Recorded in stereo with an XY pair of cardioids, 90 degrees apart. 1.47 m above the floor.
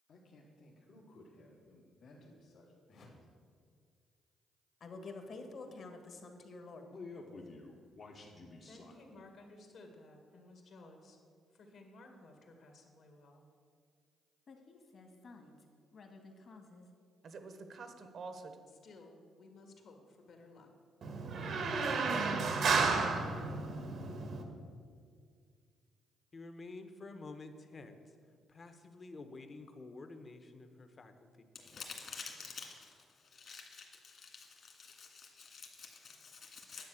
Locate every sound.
0.1 s a man speaking: 70° left, 1.4 m
2.9 s a whoosh: 65° left, 2 m
4.8 s a woman speaking: 55° left, 1.7 m
6.9 s a man speaking: 60° left, 1.3 m
8.7 s a woman speaking: 65° left, 2 m
14.5 s a woman speaking: 55° left, 1.8 m
17.2 s a woman speaking: 60° right, 1.2 m
18.7 s a woman speaking: 65° left, 1.9 m
21.0 s a door slam: 65° right, 1.4 m
26.3 s a man speaking: 40° left, 1.1 m
31.6 s crumpling: 55° left, 2 m